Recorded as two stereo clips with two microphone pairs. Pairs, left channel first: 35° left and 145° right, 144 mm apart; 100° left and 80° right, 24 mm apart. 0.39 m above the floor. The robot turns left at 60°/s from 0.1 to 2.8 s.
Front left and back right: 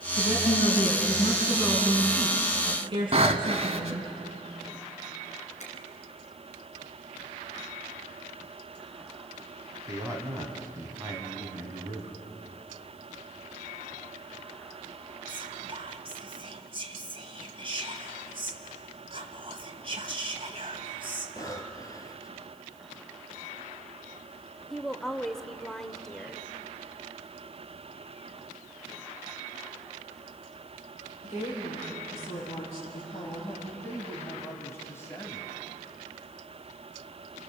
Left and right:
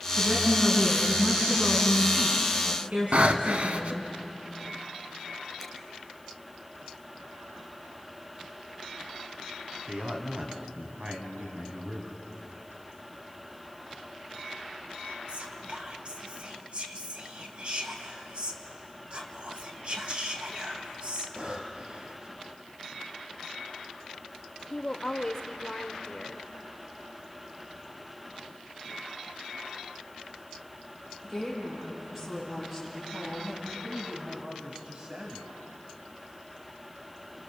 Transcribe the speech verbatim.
The wet N L D is not developing air secondary. The odd nuts is right in the river. Sometimes the things you see in the shadows are more than just shadows. He will always be blind here. Gabriel so it wants to recall how many of others to send.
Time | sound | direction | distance
0.2 | a woman speaking | 65° left | 5 m
3.1 | breathing | 100° right | 1.3 m
5.6 | a finger snap | 5° left | 3.5 m
9.9 | a man speaking | 75° right | 3.5 m
15.3 | whispering | 100° right | 2.5 m
21.4 | breathing | 30° right | 2 m
24.7 | a woman speaking | 120° left | 0.9 m
31.2 | a woman speaking | 5° right | 9.5 m
33.6 | a man speaking | 35° right | 2.5 m